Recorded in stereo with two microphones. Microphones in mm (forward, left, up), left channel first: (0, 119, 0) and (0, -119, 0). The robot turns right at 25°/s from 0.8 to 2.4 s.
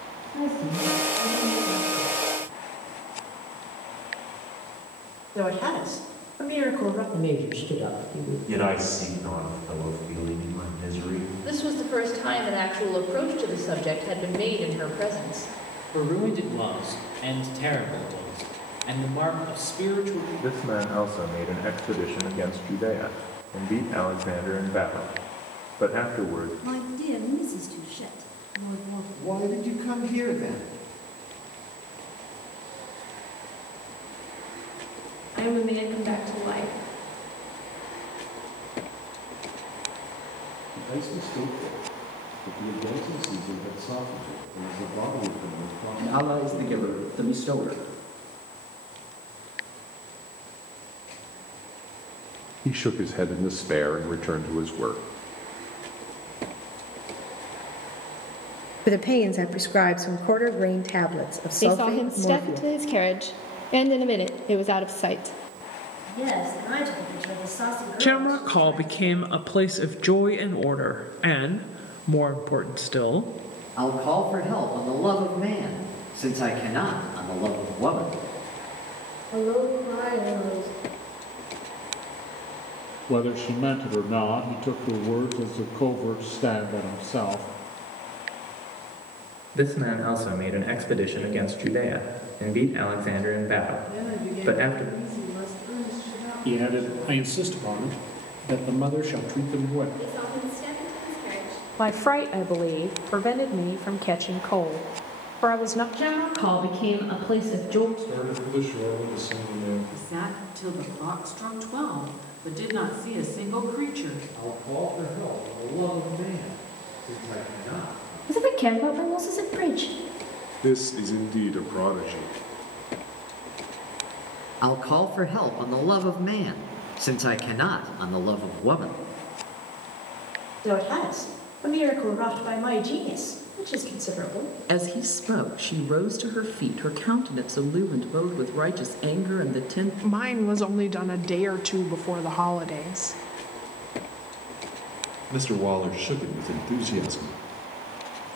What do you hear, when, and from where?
0.3 s a woman speaking: 75° left, 3 m; by 2.1 s 110° left, 3 m
5.3 s a woman speaking: 10° left (ahead or behind), 3.5 m
7.1 s a man speaking: 25° left (ahead or behind), 4 m
8.5 s a man speaking: 10° right (ahead or behind), 5.5 m
11.4 s a woman speaking: 20° left (ahead or behind), 4 m
15.9 s a man speaking: 45° left (ahead or behind), 2.5 m
20.4 s a man speaking: 15° left (ahead or behind), 1.0 m
26.6 s a woman speaking: 75° left (ahead or behind), 1.8 m
29.1 s a man speaking: 40° left (ahead or behind), 2.5 m
35.3 s a woman speaking: 80° left, 3.5 m
40.8 s a man speaking: 75° left (ahead or behind), 2.5 m
46.0 s a man speaking: 55° right (ahead or behind), 1.2 m
52.6 s a man speaking: 5° right (ahead or behind), 0.5 m
58.9 s a woman speaking: 40° left (ahead or behind), 0.7 m
61.6 s a woman speaking: 25° left (ahead or behind), 0.6 m
66.1 s a woman speaking: 80° left, 6 m
68.0 s a woman speaking: 55° left (ahead or behind), 0.5 m
73.8 s a man speaking: 5° left (ahead or behind), 7 m
79.3 s a woman speaking: 20° left (ahead or behind), 6.5 m
83.1 s a man speaking: 30° left (ahead or behind), 0.7 m
89.5 s a man speaking: 45° right (ahead or behind), 1.2 m
93.8 s a woman speaking: 45° left (ahead or behind), 7 m
96.5 s a man speaking: 25° right (ahead or behind), 1.5 m
100.0 s a woman speaking: 25° right (ahead or behind), 4.5 m
101.8 s a woman speaking: 10° left (ahead or behind), 0.6 m
106.0 s a woman speaking: 70° left (ahead or behind), 1.3 m
108.0 s a man speaking: 35° right (ahead or behind), 3.5 m
109.9 s a woman speaking: 25° right (ahead or behind), 2.5 m
114.3 s a man speaking: 50° left (ahead or behind), 3.5 m
118.3 s a woman speaking: 15° left (ahead or behind), 1.8 m
120.6 s a man speaking: 80° left, 0.9 m
124.6 s a man speaking: 80° left, 0.7 m
130.6 s a woman speaking: 15° left (ahead or behind), 4 m
134.7 s a woman speaking: 65° right (ahead or behind), 0.8 m
140.0 s a woman speaking: 5° right (ahead or behind), 0.5 m
145.3 s a man speaking: 30° right (ahead or behind), 1.2 m